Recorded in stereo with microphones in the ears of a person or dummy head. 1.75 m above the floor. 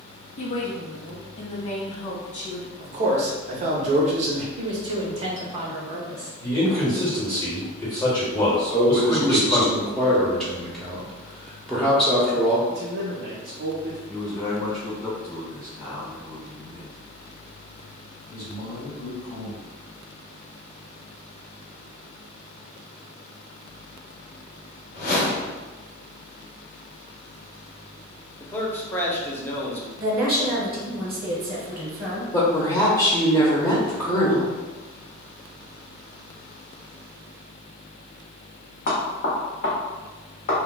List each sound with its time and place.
0.4 s a woman speaking: 40° left (ahead or behind), 0.8 m
2.8 s a man speaking: 40° right (ahead or behind), 0.6 m
4.6 s a woman speaking: 35° right (ahead or behind), 0.8 m
6.4 s a man speaking: 20° left (ahead or behind), 1.1 m
8.7 s a man speaking: 5° left (ahead or behind), 0.6 m
12.7 s a man speaking: 55° right (ahead or behind), 0.6 m
14.1 s a man speaking: 20° left (ahead or behind), 1.4 m
18.3 s a man speaking: 45° left (ahead or behind), 1.1 m
24.9 s a whoosh: 65° left (ahead or behind), 0.7 m
28.4 s a man speaking: 15° left (ahead or behind), 0.7 m
30.0 s a woman speaking: 15° right (ahead or behind), 1.0 m
32.3 s a woman speaking: 15° left (ahead or behind), 0.7 m
38.9 s knocking: 40° left (ahead or behind), 1.0 m